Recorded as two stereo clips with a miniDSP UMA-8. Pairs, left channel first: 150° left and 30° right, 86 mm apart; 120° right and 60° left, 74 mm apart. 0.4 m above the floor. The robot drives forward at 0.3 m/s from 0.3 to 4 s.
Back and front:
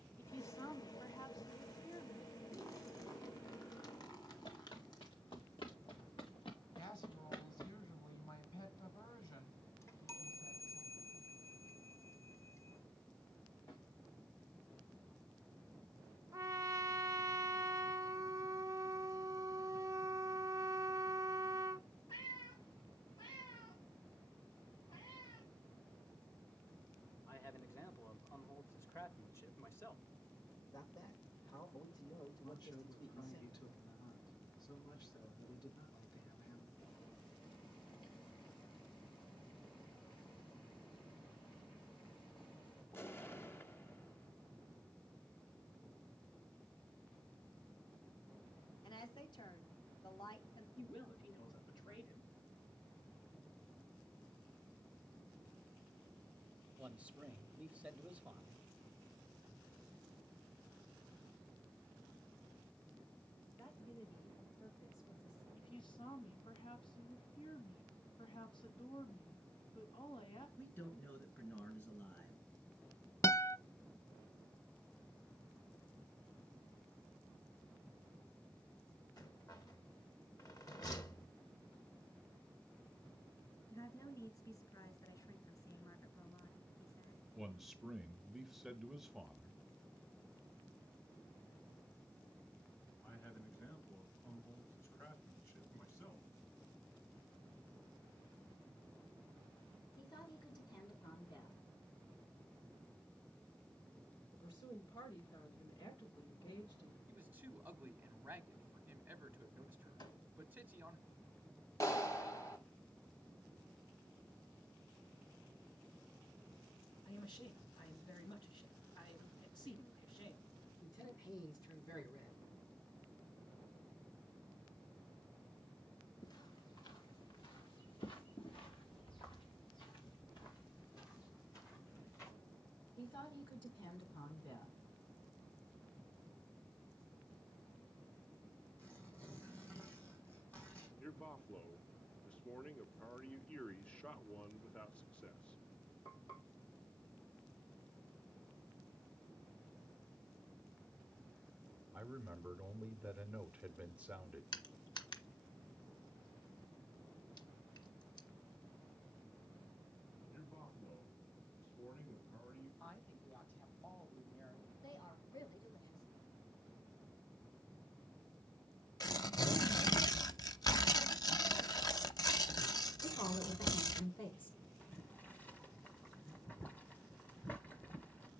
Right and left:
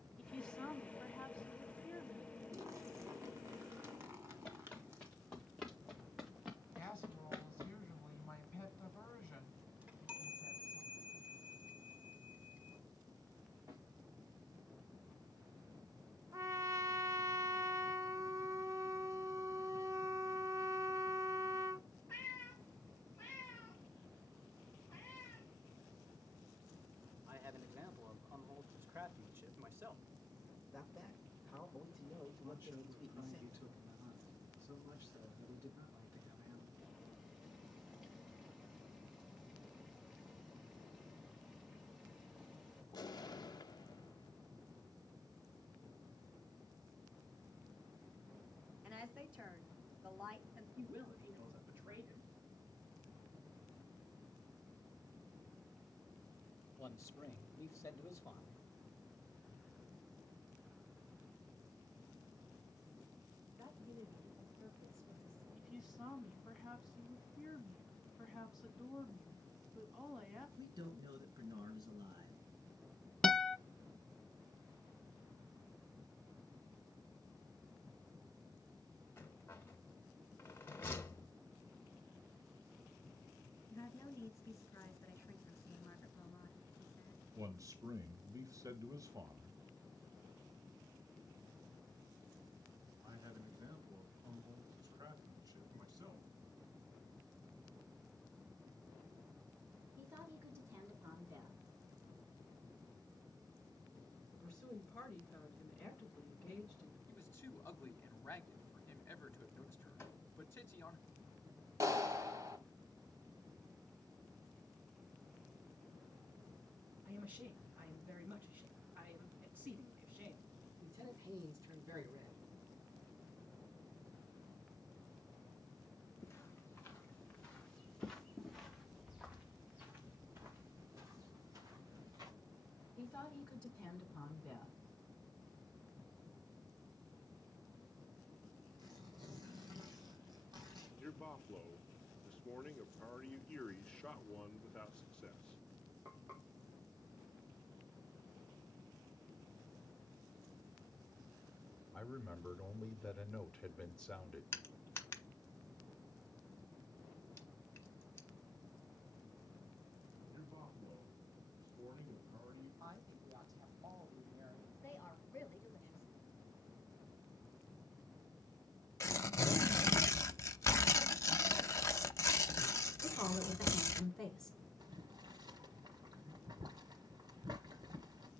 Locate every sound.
0.2 s a woman speaking: 170° left, 0.9 m; by 2.4 s 175° left, 1.4 m
2.5 s a splash: 105° left, 2 m; by 5.2 s 115° left, 2.5 m
4.5 s footsteps: 170° left, 5 m; by 7.7 s 105° left, 2 m
6.8 s a woman speaking: 175° left, 4 m
9.8 s a chime: 120° left, 1.1 m
13.7 s a snare drum: 115° left, 6 m
16.3 s a trumpet: 20° left, 0.6 m
22.1 s a cat meowing: 170° left, 4 m
27.3 s a man speaking: 110° left, 1.5 m
30.7 s a man speaking: 145° left, 1.2 m
32.4 s a man speaking: 115° left, 5 m
36.8 s boiling: 135° left, 5.5 m
42.9 s an explosion: 145° right, 0.6 m
48.8 s a woman speaking: 135° left, 3 m
50.8 s a woman speaking: 125° left, 7.5 m
56.8 s a man speaking: 105° right, 1.0 m
63.6 s a woman speaking: 105° left, 6.5 m
65.5 s a woman speaking: 140° left, 4 m
70.6 s a man speaking: 85° left, 5.5 m
73.2 s a guitar: 165° left, 0.6 m
79.2 s a rattle: 175° right, 1.6 m
83.7 s a woman speaking: 170° right, 3 m
87.3 s a man speaking: 60° left, 1.2 m
93.0 s a man speaking: 95° left, 4.5 m
100.0 s a woman speaking: 115° left, 4.5 m
104.3 s a woman speaking: 160° left, 4.5 m
107.1 s a man speaking: 85° right, 1.0 m
110.0 s a thud: straight behind, 3.5 m
111.8 s a clap: 105° left, 1.9 m
117.0 s a man speaking: 125° left, 4.5 m
120.8 s a man speaking: 110° left, 5 m
126.2 s footsteps: 175° right, 4.5 m; by 132.3 s 95° left, 5.5 m
133.0 s a woman speaking: 165° left, 4 m
138.8 s tearing paper: 80° left, 4.5 m
141.0 s a man speaking: 170° right, 1.0 m
146.1 s frying: 120° left, 4 m
151.9 s a man speaking: 70° right, 1.1 m
154.5 s crushing: 175° right, 1.6 m
160.3 s a man speaking: 90° left, 4 m
162.8 s a woman speaking: 80° left, 2.5 m
164.8 s a woman speaking: 175° right, 4 m
169.0 s tearing paper: 170° right, 0.7 m
173.0 s a woman speaking: 155° left, 4.5 m
174.8 s boiling: 80° left, 1.2 m